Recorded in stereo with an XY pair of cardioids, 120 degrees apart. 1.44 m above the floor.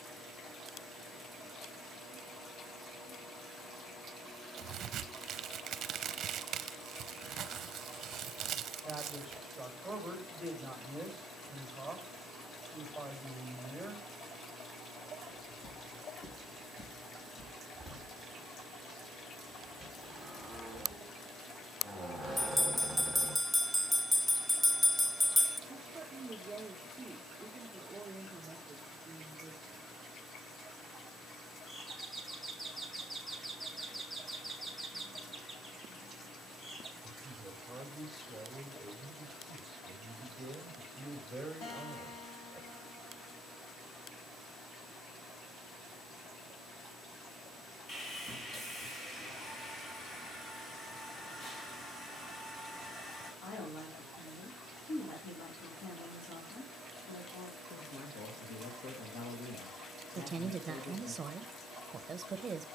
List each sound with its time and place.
4.6 s a crack: 55° right, 0.8 m
8.8 s a man speaking: straight ahead, 6.5 m
15.3 s footsteps: 45° left, 6.5 m
17.7 s a door slam: 10° left, 6.5 m
22.4 s a bell: straight ahead, 0.7 m
25.7 s a woman speaking: 25° right, 3.5 m
31.7 s a doorbell: 20° left, 8.5 m
37.0 s a man speaking: 5° right, 6.5 m
41.6 s a guitar: 70° left, 4 m
47.9 s sawing: 30° left, 5 m
53.4 s a woman speaking: 45° left, 4.5 m
57.7 s a man speaking: 70° left, 3 m
60.1 s a woman speaking: 35° right, 1.1 m